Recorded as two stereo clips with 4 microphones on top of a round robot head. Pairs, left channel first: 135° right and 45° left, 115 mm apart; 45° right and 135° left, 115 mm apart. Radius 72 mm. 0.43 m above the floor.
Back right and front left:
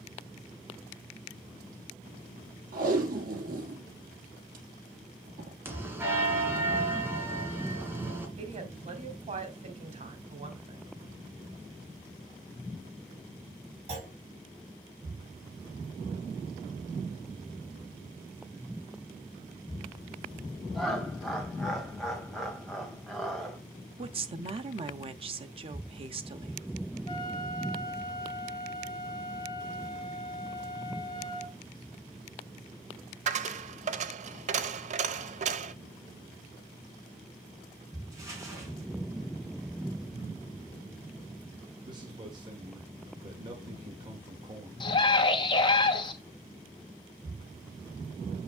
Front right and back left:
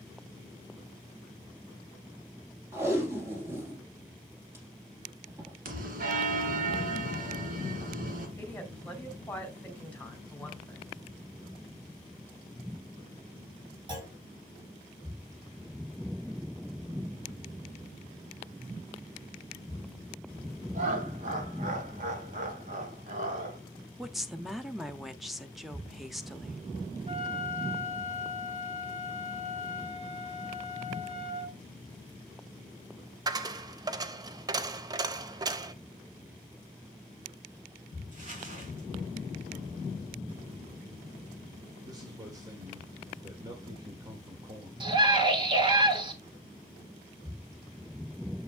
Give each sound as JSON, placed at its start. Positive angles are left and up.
{"t": 2.7, "sound": "tape being pulled", "azimuth_deg": 60, "distance_m": 3.5}
{"t": 5.7, "sound": "a bell", "azimuth_deg": 120, "distance_m": 1.9}
{"t": 8.4, "sound": "a woman speaking", "azimuth_deg": 30, "distance_m": 2.5}
{"t": 13.9, "sound": "a clunk", "azimuth_deg": 85, "distance_m": 5.0}
{"t": 20.7, "sound": "laughter", "azimuth_deg": 135, "distance_m": 2.5}
{"t": 24.0, "sound": "a woman speaking", "azimuth_deg": 45, "distance_m": 1.0}
{"t": 27.1, "sound": "a flute", "azimuth_deg": 170, "distance_m": 1.8}
{"t": 33.3, "sound": "a dropped coin", "azimuth_deg": 75, "distance_m": 0.7}
{"t": 38.1, "sound": "crumpling", "azimuth_deg": 115, "distance_m": 4.5}
{"t": 41.9, "sound": "a man speaking", "azimuth_deg": 85, "distance_m": 1.9}
{"t": 44.8, "sound": "a scream", "azimuth_deg": 180, "distance_m": 2.0}